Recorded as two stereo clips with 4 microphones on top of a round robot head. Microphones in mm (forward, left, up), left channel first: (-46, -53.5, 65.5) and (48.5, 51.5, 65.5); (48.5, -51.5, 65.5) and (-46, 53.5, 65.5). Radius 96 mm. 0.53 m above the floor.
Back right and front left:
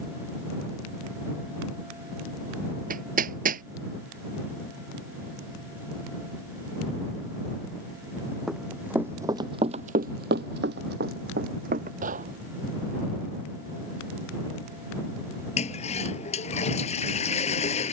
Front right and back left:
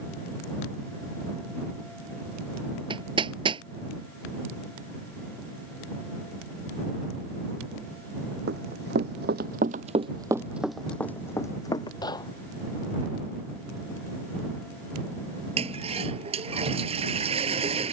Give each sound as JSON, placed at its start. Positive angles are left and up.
{"t": 2.9, "sound": "hammering", "azimuth_deg": 75}
{"t": 8.5, "sound": "running footsteps", "azimuth_deg": 135}
{"t": 12.0, "sound": "knocking", "azimuth_deg": 15}
{"t": 15.6, "sound": "a toilet flushing", "azimuth_deg": -175}